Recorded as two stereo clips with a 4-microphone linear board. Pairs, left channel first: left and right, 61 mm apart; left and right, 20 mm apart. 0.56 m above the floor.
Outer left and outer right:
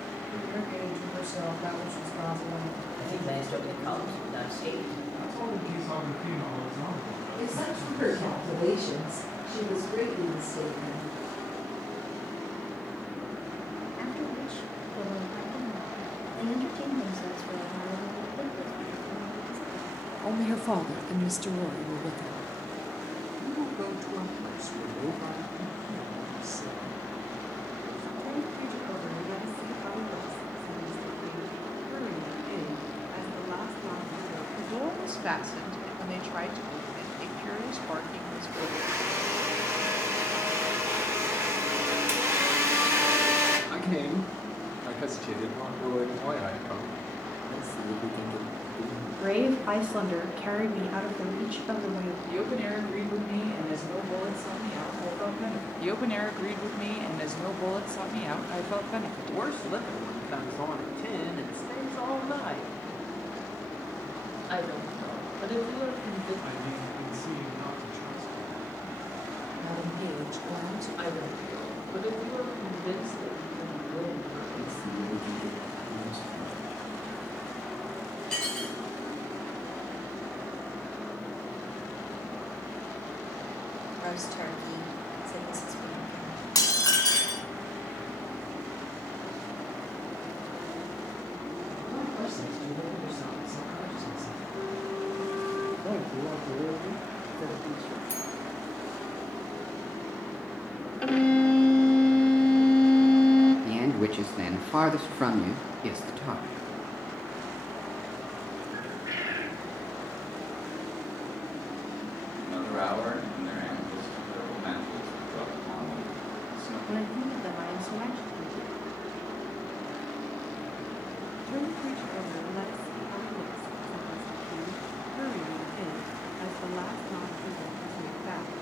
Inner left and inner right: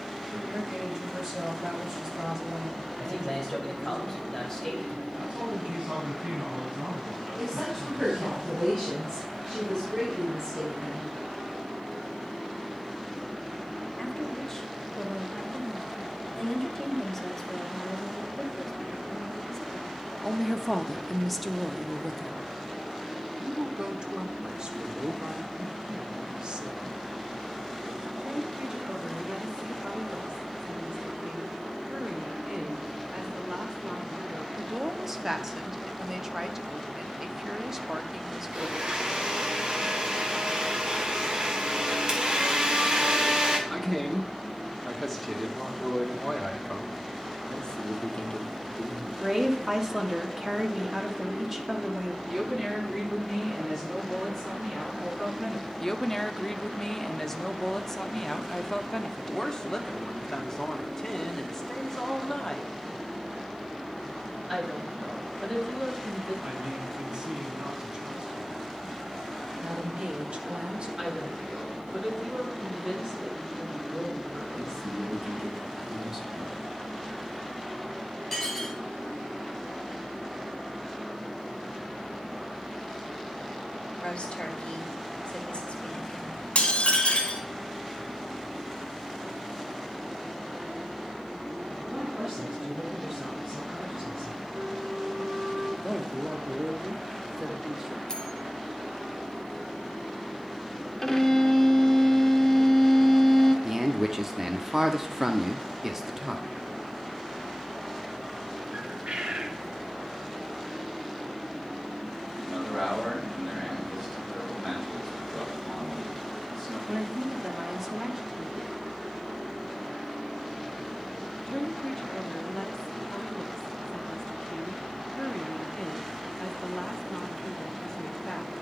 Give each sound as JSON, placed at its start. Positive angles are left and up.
{"t": 0.3, "sound": "a woman speaking", "side_deg": -25, "distance_m": 5.0}
{"t": 3.0, "sound": "a man speaking", "side_deg": 10, "distance_m": 2.5}
{"t": 5.2, "sound": "a man speaking", "side_deg": -70, "distance_m": 2.5}
{"t": 7.4, "sound": "a woman speaking", "side_deg": -15, "distance_m": 3.0}
{"t": 14.0, "sound": "a woman speaking", "side_deg": 15, "distance_m": 1.2}
{"t": 20.2, "sound": "a woman speaking", "side_deg": 0, "distance_m": 0.6}
{"t": 23.4, "sound": "a woman speaking", "side_deg": -50, "distance_m": 1.1}
{"t": 28.2, "sound": "a woman speaking", "side_deg": -40, "distance_m": 1.3}
{"t": 34.6, "sound": "a woman speaking", "side_deg": -20, "distance_m": 0.7}
{"t": 38.5, "sound": "a blender", "side_deg": -40, "distance_m": 1.4}
{"t": 43.7, "sound": "a man speaking", "side_deg": -5, "distance_m": 0.9}
{"t": 47.5, "sound": "a man speaking", "side_deg": 45, "distance_m": 1.4}
{"t": 49.1, "sound": "a woman speaking", "side_deg": -20, "distance_m": 0.8}
{"t": 52.3, "sound": "a woman speaking", "side_deg": -10, "distance_m": 5.5}
{"t": 55.8, "sound": "a woman speaking", "side_deg": 15, "distance_m": 0.7}
{"t": 59.2, "sound": "a woman speaking", "side_deg": 25, "distance_m": 1.0}
{"t": 64.5, "sound": "a woman speaking", "side_deg": -5, "distance_m": 3.0}
{"t": 66.4, "sound": "a man speaking", "side_deg": -45, "distance_m": 1.3}
{"t": 69.6, "sound": "a woman speaking", "side_deg": -60, "distance_m": 1.2}
{"t": 71.0, "sound": "a woman speaking", "side_deg": -30, "distance_m": 4.5}
{"t": 74.5, "sound": "a man speaking", "side_deg": -25, "distance_m": 3.5}
{"t": 78.3, "sound": "dishes clattering", "side_deg": 10, "distance_m": 3.0}
{"t": 84.0, "sound": "a woman speaking", "side_deg": 70, "distance_m": 1.7}
{"t": 86.5, "sound": "dishes clattering", "side_deg": 75, "distance_m": 1.2}
{"t": 91.8, "sound": "a man speaking", "side_deg": 0, "distance_m": 4.5}
{"t": 94.5, "sound": "a flute", "side_deg": -20, "distance_m": 3.0}
{"t": 95.8, "sound": "a man speaking", "side_deg": -15, "distance_m": 0.7}
{"t": 98.1, "sound": "a bell", "side_deg": 35, "distance_m": 1.1}
{"t": 101.0, "sound": "a violin", "side_deg": 20, "distance_m": 0.6}
{"t": 103.7, "sound": "a man speaking", "side_deg": -20, "distance_m": 0.6}
{"t": 108.7, "sound": "a bird", "side_deg": -70, "distance_m": 0.8}
{"t": 112.5, "sound": "a man speaking", "side_deg": -15, "distance_m": 3.5}
{"t": 116.9, "sound": "a woman speaking", "side_deg": -20, "distance_m": 1.1}
{"t": 121.5, "sound": "a woman speaking", "side_deg": 25, "distance_m": 0.7}